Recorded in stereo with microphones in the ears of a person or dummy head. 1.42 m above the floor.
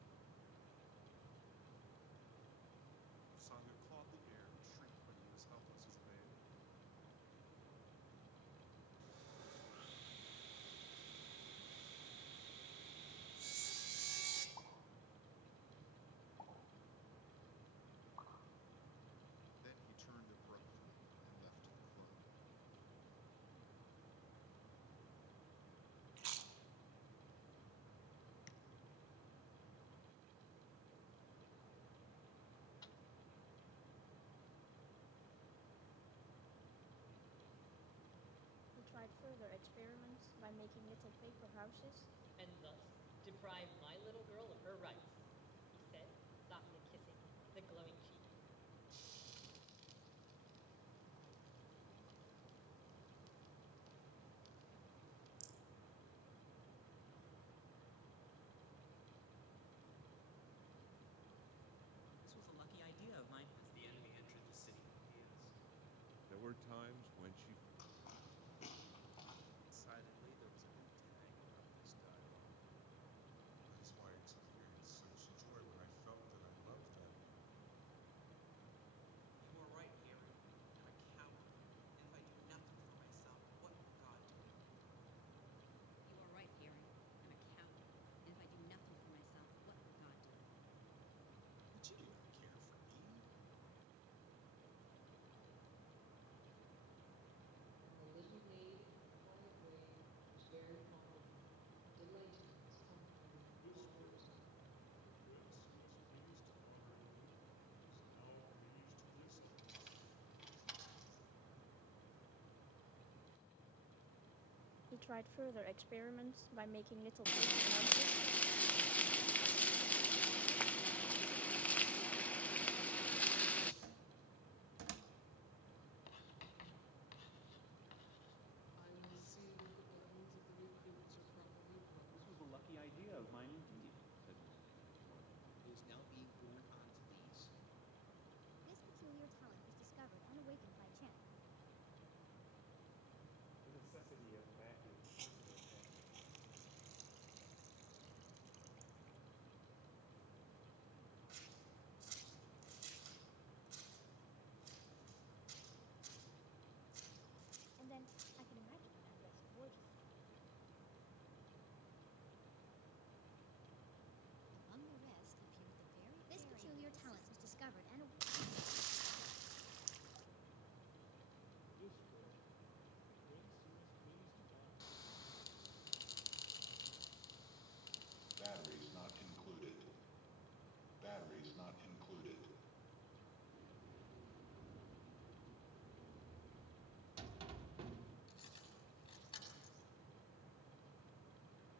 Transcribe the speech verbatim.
Sango clawed the air and shrieked when he was helpless as a babe. Then he turned abruptly and left the club. He tried further experiments by making little paper houses, and thus deprive my little girl of her rights, he said, softly kissing the glowing cheek. This was a lucky idea of mine. As the enemy entered the city, he asked. There were times when she... Decidedly, there was a new tang about this dialogue. That is why I experienced such joy when I felt that I loved them. You are right, Harry. I'm a coward, and if I do nothing for myself, what will God do? You are right, Harry. I'm a coward, and if I do nothing for myself, what will God do? But you do not care for me. And the little maid, in her quiet way, was very fond of him, delighted in his company all the time. The prince was pleased to honor him, and was now pleased to listen. He tried further experiments by making little paper houses. I will see that the buttons of the recruits are properly buttoned. This was a lucky idea of mine indeed, said Missus Caterpillar. It was now being borne onto these. This peculiar talent was discovered and awakened by Chang. The necessity of backing personal attachment. And then I can imagine when I'm dressed gorgeously. Among the rest appeared the very, this very... This peculiar talent was discovered and... For this trick, the prince was pleased to buy. Batteries not included. Batteries not included.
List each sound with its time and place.
3.3 s a man speaking: 70° right (ahead or behind), 3 m
9.0 s sawing: 65° right (ahead or behind), 3.5 m
14.6 s a pop: 25° left (ahead or behind), 8 m
19.6 s a man speaking: 80° left, 1.7 m
26.2 s chewing: 75° right (ahead or behind), 3 m
28.5 s tapping: 60° left (ahead or behind), 1.4 m
32.8 s a microwave: 20° left (ahead or behind), 0.9 m
38.8 s a woman speaking: 20° right (ahead or behind), 1.8 m
42.4 s a woman speaking: centre (ahead or behind), 6 m
48.9 s frying: 50° right (ahead or behind), 6 m
55.4 s a rattle: 65° right (ahead or behind), 1.9 m
62.2 s a man speaking: 70° left (ahead or behind), 2 m
63.6 s a man speaking: 60° left (ahead or behind), 5.5 m
66.3 s a man speaking: 45° right (ahead or behind), 0.5 m
67.8 s footsteps: 50° left (ahead or behind), 4 m; by 69.4 s 20° left (ahead or behind), 4 m
69.7 s a man speaking: 65° right (ahead or behind), 1.6 m
73.7 s a man speaking: 80° right, 6 m
79.4 s a woman speaking: 85° right, 5.5 m
86.0 s a woman speaking: 55° left (ahead or behind), 1.1 m
91.7 s a man speaking: 85° right, 3 m
97.8 s a woman speaking: 45° right (ahead or behind), 6 m
103.6 s a man speaking: 65° left (ahead or behind), 4.5 m
109.6 s keys jangling: 5° right (ahead or behind), 7 m
114.9 s a woman speaking: 10° right (ahead or behind), 0.5 m
117.2 s frying: 5° left (ahead or behind), 0.9 m
123.8 s a cupboard door: 75° right (ahead or behind), 1.9 m
126.1 s writing: 40° left (ahead or behind), 2 m
128.8 s a woman speaking: 60° left (ahead or behind), 6 m
132.1 s a man speaking: 10° left (ahead or behind), 3 m
135.6 s a man speaking: 50° left (ahead or behind), 2.5 m
138.7 s a woman speaking: 80° right, 0.7 m
143.7 s a man speaking: 10° left (ahead or behind), 4 m
145.0 s a hiss: 40° right (ahead or behind), 1.3 m
151.3 s scissors: 70° right (ahead or behind), 9.5 m
157.8 s a woman speaking: 15° left (ahead or behind), 2.5 m
164.5 s a woman speaking: 70° right (ahead or behind), 0.9 m
166.3 s a woman speaking: 50° right (ahead or behind), 1.8 m
168.2 s a splash: 70° right (ahead or behind), 0.8 m
171.7 s a man speaking: 45° left (ahead or behind), 1.7 m
174.8 s a bell: 20° left (ahead or behind), 1.2 m
178.4 s breathing: 5° left (ahead or behind), 7.5 m
183.5 s a sliding door: 30° right (ahead or behind), 1.6 m
188.3 s keys jangling: 25° left (ahead or behind), 8 m